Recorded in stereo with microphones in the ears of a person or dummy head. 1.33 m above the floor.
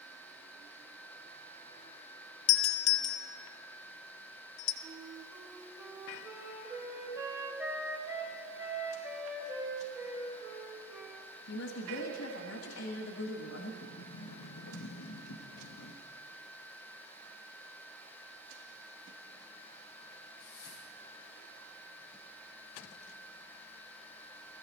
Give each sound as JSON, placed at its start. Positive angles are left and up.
{"t": 2.5, "sound": "a doorbell", "side_deg": 75, "distance_m": 1.0}
{"t": 4.8, "sound": "a flute", "side_deg": -15, "distance_m": 1.8}
{"t": 11.5, "sound": "a woman speaking", "side_deg": 80, "distance_m": 1.5}
{"t": 13.8, "sound": "a sliding door", "side_deg": 80, "distance_m": 0.9}
{"t": 20.4, "sound": "a whoosh", "side_deg": 55, "distance_m": 6.0}